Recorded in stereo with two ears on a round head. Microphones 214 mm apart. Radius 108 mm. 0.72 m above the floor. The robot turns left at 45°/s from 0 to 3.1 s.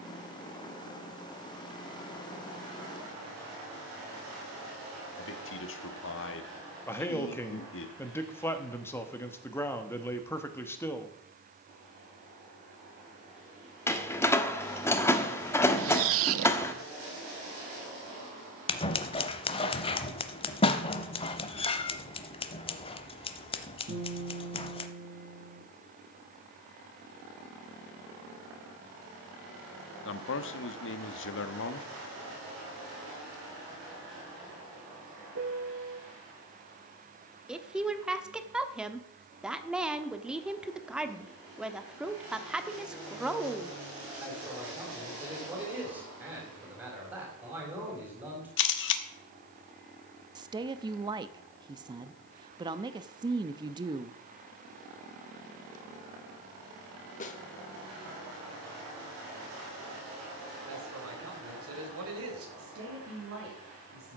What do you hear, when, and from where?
5.2 s a man speaking: 55° left (ahead or behind), 1.5 m
6.9 s a man speaking: 10° left (ahead or behind), 1.1 m
13.9 s a door slam: 10° left (ahead or behind), 1.1 m
15.8 s a squeak: 60° right (ahead or behind), 0.5 m
18.7 s scissors: 25° left (ahead or behind), 0.8 m
23.9 s a guitar: 55° right (ahead or behind), 4 m
30.1 s a man speaking: 55° left (ahead or behind), 0.9 m
35.4 s a piano: 45° right (ahead or behind), 0.8 m
37.5 s a woman speaking: 5° right (ahead or behind), 1.1 m
44.2 s a man speaking: 20° right (ahead or behind), 4 m
48.6 s a camera shutter: 50° left (ahead or behind), 1.0 m
50.4 s a woman speaking: 20° right (ahead or behind), 0.6 m
57.2 s a snare drum: 30° left (ahead or behind), 1.0 m
60.7 s a man speaking: 65° right (ahead or behind), 4 m
62.6 s a woman speaking: 65° right (ahead or behind), 7 m